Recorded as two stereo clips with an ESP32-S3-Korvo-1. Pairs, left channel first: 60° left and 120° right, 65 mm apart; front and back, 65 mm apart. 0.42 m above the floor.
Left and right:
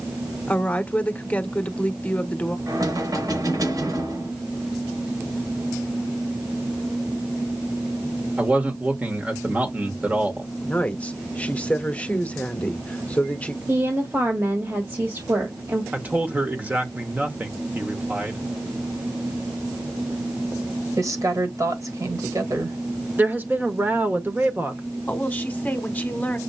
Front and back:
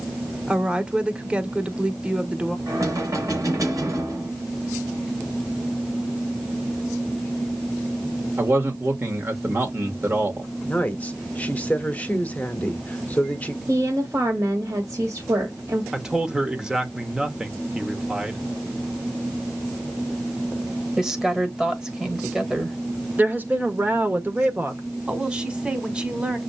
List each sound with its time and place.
0.5 s a woman speaking: 115° left, 0.9 m
2.7 s knocking: 140° right, 4 m
8.4 s a man speaking: 170° right, 1.7 m
10.6 s a woman speaking: 25° left, 1.0 m
13.7 s a woman speaking: 150° right, 2 m
15.9 s a man speaking: 115° right, 1.1 m
21.0 s a woman speaking: 100° right, 1.6 m
23.2 s a woman speaking: 150° right, 1.2 m
25.1 s a woman speaking: 115° left, 1.7 m